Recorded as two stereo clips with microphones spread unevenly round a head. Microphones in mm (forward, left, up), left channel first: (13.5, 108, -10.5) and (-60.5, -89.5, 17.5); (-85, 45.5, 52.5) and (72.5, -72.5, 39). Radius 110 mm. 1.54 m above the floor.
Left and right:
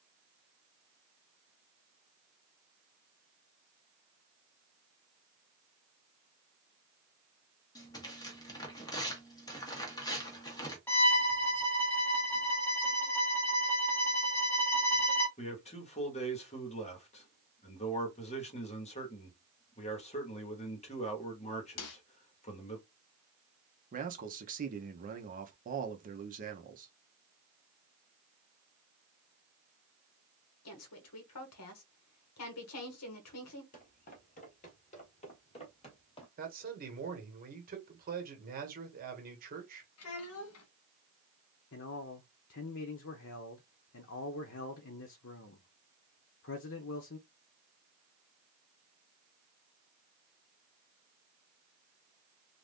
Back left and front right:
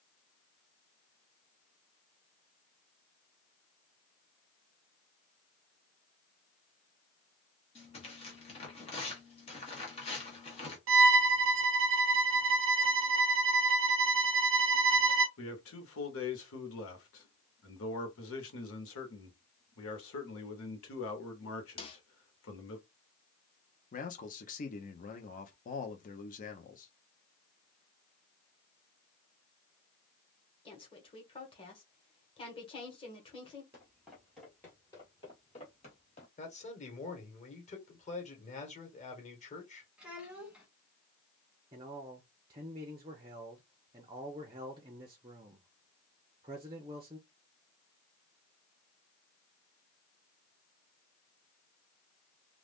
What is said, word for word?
We have two full days' food left, and though our position is uncertain, we are certainly within two outward marches from the middle. Rascals succeeded in running off all of their loose animals, against which we protest, can be changed in the twinkling. That Sunday morning, when you took the pledge at Nazareth Avenue Church, in all, ten meetings were held, and all were held in this room. President Wilson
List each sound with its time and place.
7.8 s tearing paper: 140° left, 1.0 m
10.9 s a violin: 15° right, 0.6 m
15.4 s a man speaking: 130° left, 1.3 m
21.8 s a snare drum: 75° left, 0.7 m
23.9 s a man speaking: 165° right, 0.7 m
30.6 s a woman speaking: 80° left, 1.2 m
33.7 s footsteps: 45° left, 1.7 m; by 36.3 s 130° left, 2.0 m
36.4 s a man speaking: 160° right, 1.3 m
40.0 s a child speaking: 50° left, 1.1 m
41.7 s a man speaking: 35° left, 0.5 m